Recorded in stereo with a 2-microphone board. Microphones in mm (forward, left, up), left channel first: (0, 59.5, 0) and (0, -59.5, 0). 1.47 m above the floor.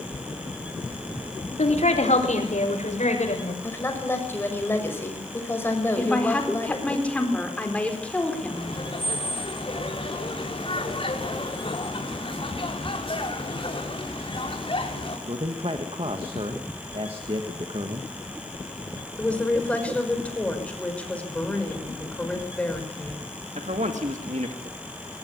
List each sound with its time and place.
1.6 s a woman speaking: 70° left (ahead or behind), 4 m; by 3.5 s 80° left, 7 m
3.6 s a woman speaking: 20° left (ahead or behind), 5.5 m
6.0 s a woman speaking: 10° left (ahead or behind), 4.5 m
8.4 s laughter: 50° left (ahead or behind), 5 m
15.3 s a man speaking: 50° right (ahead or behind), 1.7 m
19.2 s a woman speaking: 10° left (ahead or behind), 5.5 m
23.6 s a man speaking: 75° right (ahead or behind), 2 m